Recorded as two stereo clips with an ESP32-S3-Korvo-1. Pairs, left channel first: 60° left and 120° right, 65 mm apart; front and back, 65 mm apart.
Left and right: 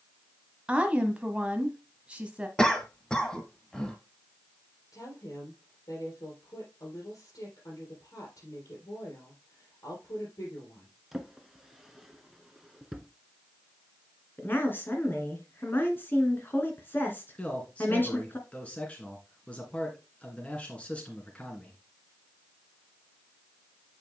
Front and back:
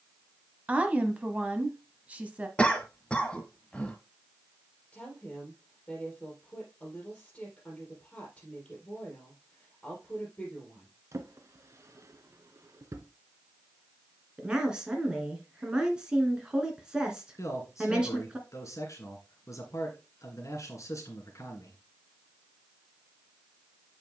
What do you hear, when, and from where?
0.7 s a woman speaking: 160° right, 1.0 m
2.6 s a cough: 15° left, 1.0 m
4.9 s a woman speaking: 75° left, 4 m
11.1 s a drawer: 155° left, 0.9 m
14.4 s a woman speaking: 105° left, 2 m
17.4 s a man speaking: 5° right, 2.5 m